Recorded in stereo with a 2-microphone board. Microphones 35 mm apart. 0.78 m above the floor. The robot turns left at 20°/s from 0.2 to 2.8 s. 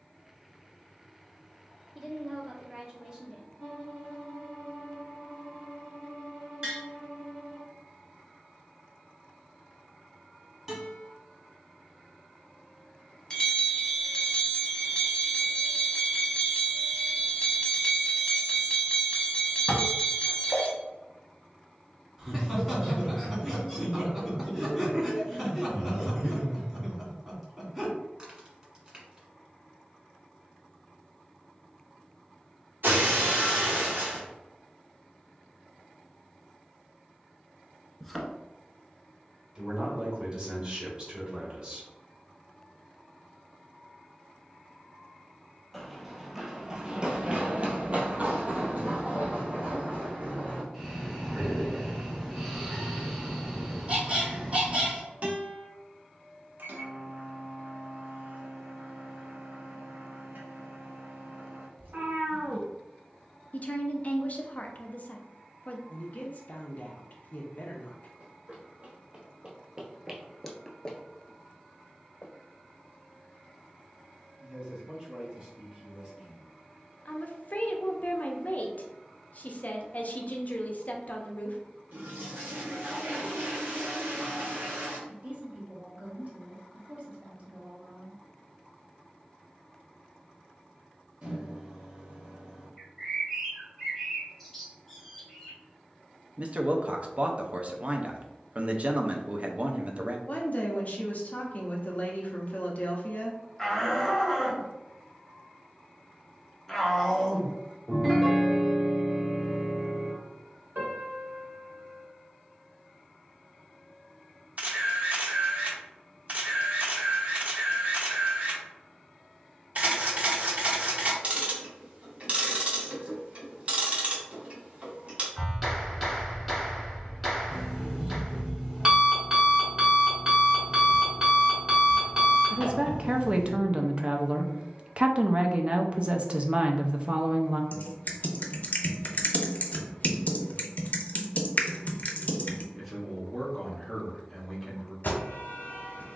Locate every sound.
1.9 s a woman speaking: 5° right (ahead or behind), 1.2 m; by 3.5 s 20° right (ahead or behind), 1.2 m
3.6 s a violin: 30° right (ahead or behind), 1.3 m
6.6 s tapping: 25° right (ahead or behind), 1.9 m
10.7 s a guitar: 15° right (ahead or behind), 1.8 m
13.3 s a bell: 25° left (ahead or behind), 1.0 m
19.7 s dishes clattering: 55° left (ahead or behind), 0.8 m
22.2 s laughter: 5° right (ahead or behind), 1.9 m
28.2 s a crack: 25° right (ahead or behind), 1.4 m
32.8 s breaking glass: 80° right, 1.2 m
38.0 s a thud: centre (ahead or behind), 0.7 m
39.5 s a man speaking: 20° right (ahead or behind), 1.6 m
45.7 s running footsteps: 5° left (ahead or behind), 1.0 m; by 50.6 s 45° right (ahead or behind), 2 m
50.7 s breathing: 5° right (ahead or behind), 1.5 m
53.9 s a squeak: 40° right (ahead or behind), 1.6 m
55.2 s a guitar: 40° right (ahead or behind), 0.9 m
56.6 s a microwave: 65° right (ahead or behind), 0.8 m
61.8 s a cat meowing: 80° right, 1.7 m
63.5 s a woman speaking: 50° left (ahead or behind), 0.6 m
65.9 s a woman speaking: 55° left (ahead or behind), 0.7 m
68.2 s running footsteps: 45° right (ahead or behind), 1.5 m; by 72.3 s 45° left (ahead or behind), 1.3 m
74.4 s a man speaking: 25° right (ahead or behind), 1.2 m
77.0 s a woman speaking: 50° left (ahead or behind), 0.6 m
81.9 s a toilet flushing: 65° right (ahead or behind), 1.7 m
85.1 s a woman speaking: 45° right (ahead or behind), 1.4 m
91.2 s a microwave: 30° right (ahead or behind), 1.4 m
92.8 s a bird: 5° left (ahead or behind), 1.4 m
96.4 s a man speaking: 40° right (ahead or behind), 0.6 m
100.3 s a woman speaking: 50° left (ahead or behind), 0.8 m
103.6 s a shout: 10° left (ahead or behind), 1.0 m
107.9 s a piano: 10° right (ahead or behind), 0.8 m
110.8 s a piano: 65° right (ahead or behind), 1.6 m
114.6 s a camera shutter: 45° right (ahead or behind), 1.0 m
121.2 s ticking: 40° right (ahead or behind), 0.9 m
125.4 s a clap: 5° right (ahead or behind), 1.8 m
127.5 s an alarm clock: 25° right (ahead or behind), 1.4 m
132.5 s a woman speaking: 35° right (ahead or behind), 0.5 m
137.7 s typing on a keyboard: 50° left (ahead or behind), 0.6 m
142.7 s a man speaking: centre (ahead or behind), 1.7 m
145.0 s an alarm: 65° left (ahead or behind), 1.1 m